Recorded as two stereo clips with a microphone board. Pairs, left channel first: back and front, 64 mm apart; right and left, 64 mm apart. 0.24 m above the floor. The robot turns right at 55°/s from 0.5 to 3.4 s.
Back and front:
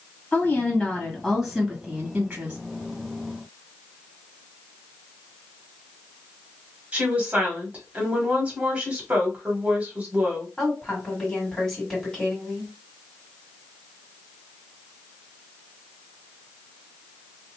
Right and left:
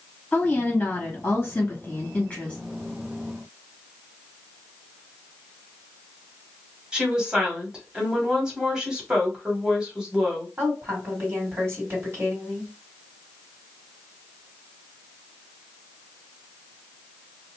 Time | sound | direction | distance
0.3 | a woman speaking | 140° right | 1.5 m
6.9 | a woman speaking | 35° left | 1.1 m
10.6 | a woman speaking | 100° left | 1.9 m